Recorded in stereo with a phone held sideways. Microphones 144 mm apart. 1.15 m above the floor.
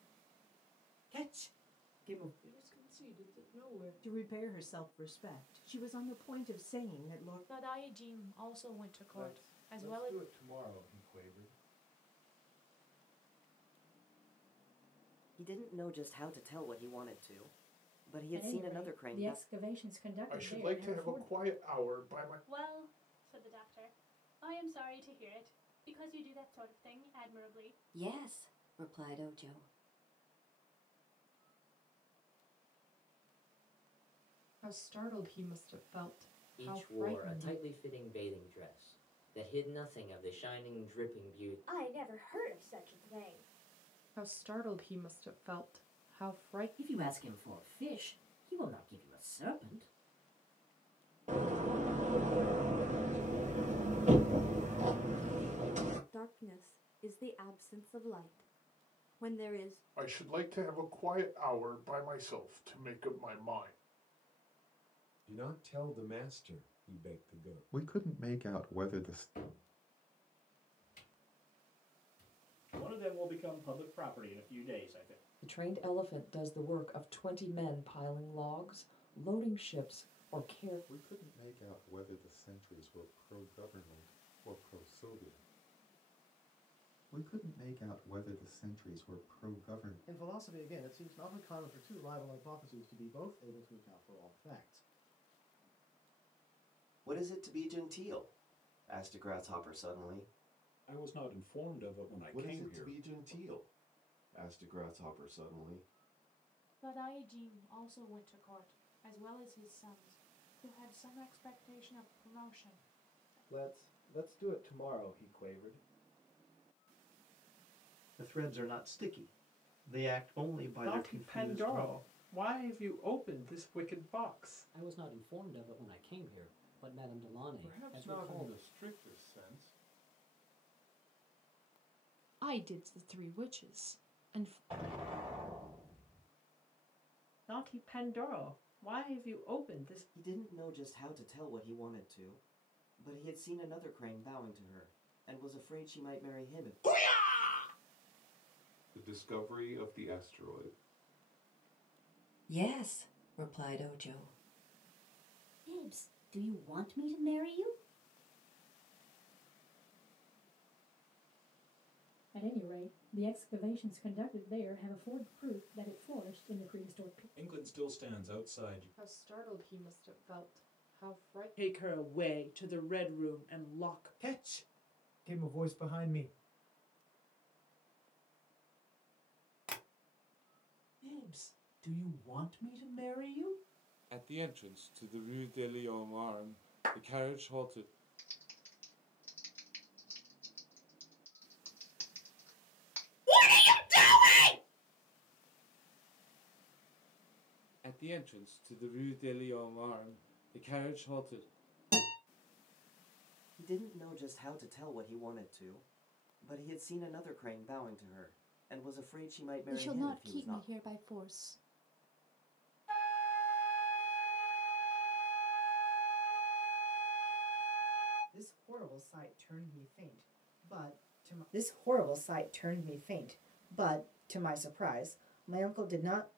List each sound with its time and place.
1.1 s a man speaking: 35° right (ahead or behind), 1.5 m; by 2.3 s 80° right, 1.3 m
2.4 s a woman speaking: 40° right (ahead or behind), 1.7 m
4.0 s a woman speaking: 30° left (ahead or behind), 0.6 m
7.5 s a woman speaking: 5° left (ahead or behind), 0.9 m
9.1 s a man speaking: 90° right, 2.0 m
15.4 s a man speaking: 15° left (ahead or behind), 0.6 m
18.3 s a woman speaking: 60° right (ahead or behind), 1.4 m
20.3 s a man speaking: 60° right (ahead or behind), 1.3 m
22.5 s a woman speaking: 30° right (ahead or behind), 1.8 m
27.9 s a woman speaking: 30° right (ahead or behind), 1.0 m
34.6 s a woman speaking: 75° right (ahead or behind), 1.9 m
36.6 s a man speaking: 50° left (ahead or behind), 1.4 m
41.7 s a woman speaking: 70° right (ahead or behind), 2.0 m
44.2 s a woman speaking: 10° right (ahead or behind), 0.6 m
46.8 s a man speaking: 80° right, 2 m
51.3 s a door slam: 55° right (ahead or behind), 0.9 m
56.1 s a woman speaking: 15° left (ahead or behind), 0.6 m
60.0 s a man speaking: 70° right (ahead or behind), 1.5 m
65.3 s a man speaking: 40° right (ahead or behind), 1.7 m
67.7 s a man speaking: 10° left (ahead or behind), 0.6 m
69.3 s a cupboard door: 70° left (ahead or behind), 1.6 m
72.8 s a man speaking: 10° left (ahead or behind), 1.3 m
75.4 s a woman speaking: 40° left (ahead or behind), 0.8 m
80.9 s a man speaking: 40° left (ahead or behind), 0.9 m
87.1 s a man speaking: 30° left (ahead or behind), 1.7 m
90.1 s a man speaking: 20° left (ahead or behind), 0.9 m
97.1 s a man speaking: 25° right (ahead or behind), 1.6 m
100.9 s a man speaking: 80° left, 1.2 m
102.3 s a man speaking: 55° right (ahead or behind), 0.9 m
106.8 s a woman speaking: 10° left (ahead or behind), 1.3 m
113.5 s a man speaking: 90° left, 0.9 m
118.2 s a man speaking: 50° right (ahead or behind), 1.3 m
120.8 s a woman speaking: centre (ahead or behind), 1.5 m
124.7 s a man speaking: 35° right (ahead or behind), 0.6 m
127.6 s a man speaking: 50° right (ahead or behind), 1.1 m
132.4 s a woman speaking: 45° right (ahead or behind), 0.6 m
134.7 s an explosion: 40° right (ahead or behind), 1.6 m
137.5 s a woman speaking: 10° left (ahead or behind), 1.3 m
140.2 s a man speaking: 30° left (ahead or behind), 0.9 m
146.8 s a shout: 65° left (ahead or behind), 0.9 m
148.9 s a man speaking: 80° right, 1.6 m
152.5 s a woman speaking: 60° left (ahead or behind), 1.0 m
155.7 s a woman speaking: 45° right (ahead or behind), 1.3 m
162.3 s a woman speaking: 40° left (ahead or behind), 0.9 m
167.4 s a man speaking: 70° right (ahead or behind), 2 m
169.0 s a woman speaking: 25° right (ahead or behind), 1.1 m
171.6 s a woman speaking: 65° left (ahead or behind), 0.8 m
174.2 s a man speaking: 30° left (ahead or behind), 1.4 m
179.7 s tapping: 5° right (ahead or behind), 1.0 m
181.0 s a woman speaking: 45° left (ahead or behind), 1.5 m
184.1 s a man speaking: 45° right (ahead or behind), 0.5 m
186.8 s a clap: 70° right (ahead or behind), 1.0 m
188.2 s typing on a keyboard: 15° left (ahead or behind), 1.4 m
193.3 s a shout: 75° left (ahead or behind), 1.2 m
197.8 s a man speaking: 55° left (ahead or behind), 0.5 m
201.9 s a guitar: 80° right, 1.9 m
203.6 s a man speaking: 15° left (ahead or behind), 0.9 m
209.7 s a woman speaking: 25° right (ahead or behind), 0.5 m
212.9 s a flute: 10° left (ahead or behind), 0.9 m
218.3 s a man speaking: 60° right (ahead or behind), 1.6 m
221.5 s a man speaking: 65° right (ahead or behind), 0.8 m